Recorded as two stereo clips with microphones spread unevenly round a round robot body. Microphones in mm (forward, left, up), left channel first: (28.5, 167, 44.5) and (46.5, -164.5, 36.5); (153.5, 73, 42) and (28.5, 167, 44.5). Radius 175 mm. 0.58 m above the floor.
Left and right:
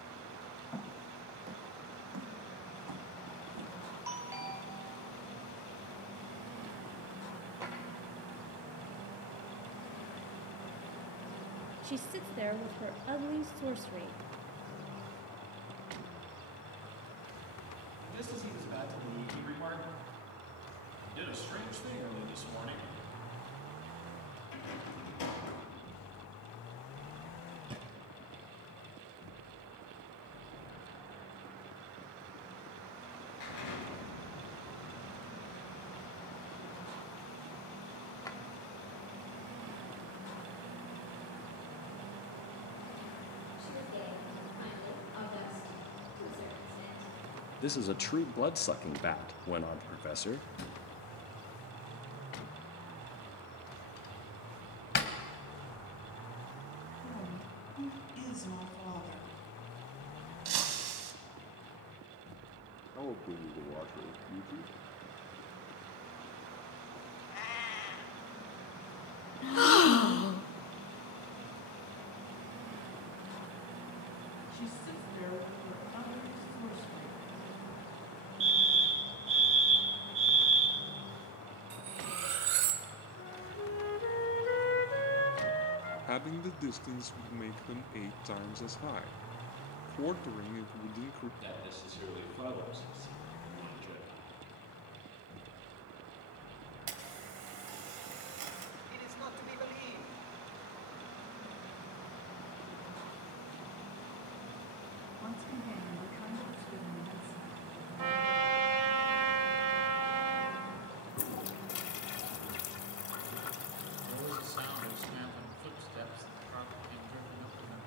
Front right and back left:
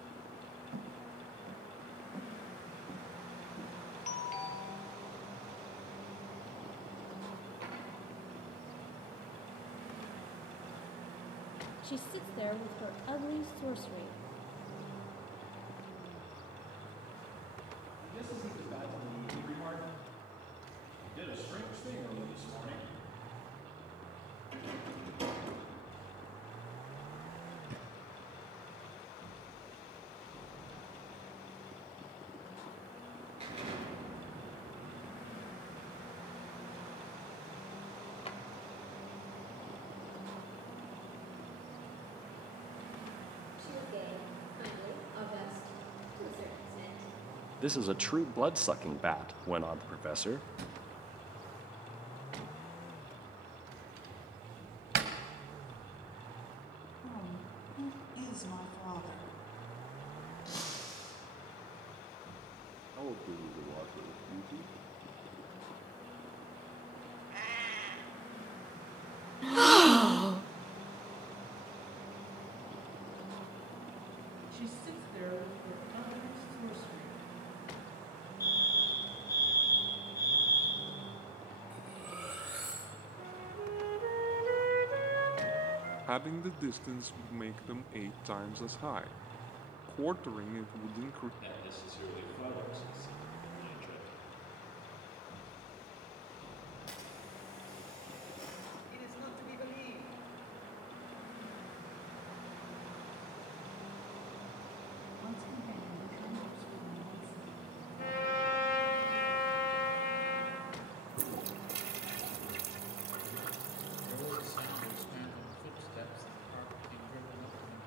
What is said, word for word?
She sits there with her ugly sorcery. I guess as he was back to the he remarked, "You did a strange thing early this morning." "This is a true blood-sucking bat," went on the professor. Oh, who is my father? I will bring you the water with beauty. She sits there with her ugly sorcery. Adding the distance would make them eight times as high. Quartering it would increase. Not necessarily follows us. It is not to be believed. Once companion becomes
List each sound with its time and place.
0.7 s footsteps: 175° left, 1.3 m; by 3.7 s 110° right, 2.5 m
4.1 s a doorbell: 5° right, 3.5 m
7.6 s a drawer: 170° right, 5 m
11.8 s a woman speaking: 40° right, 1.1 m
18.0 s a man speaking: 135° right, 4.5 m
24.5 s a rattle: 90° left, 6.5 m
27.7 s a thud: 165° right, 3 m
33.4 s an explosion: 95° left, 9.5 m
38.2 s a drawer: 15° left, 2.0 m
43.6 s a woman speaking: 130° left, 3 m
47.6 s a man speaking: 65° left, 0.7 m
50.6 s a drawer: 155° left, 1.9 m
57.0 s a woman speaking: 25° left, 5 m
60.5 s breaking glass: 115° right, 2.0 m
63.0 s a man speaking: 165° left, 1.2 m
67.3 s a cat meowing: 115° left, 1.8 m
69.4 s a gasp: 50° left, 0.8 m
74.5 s a woman speaking: 130° left, 6 m
78.4 s a fire alarm: 95° right, 2 m
81.7 s cutlery clinking: 135° right, 1.5 m
83.2 s a flute: 150° left, 2 m
86.1 s a man speaking: 75° left, 0.7 m
91.4 s a man speaking: 15° right, 7.5 m
96.9 s a camera shutter: 110° right, 3.5 m
98.9 s a man speaking: 65° right, 2 m
105.2 s a woman speaking: 175° left, 5 m
108.0 s a trumpet: 70° right, 3.5 m
111.1 s a toilet flushing: 135° left, 1.0 m
114.1 s a man speaking: 45° right, 3.5 m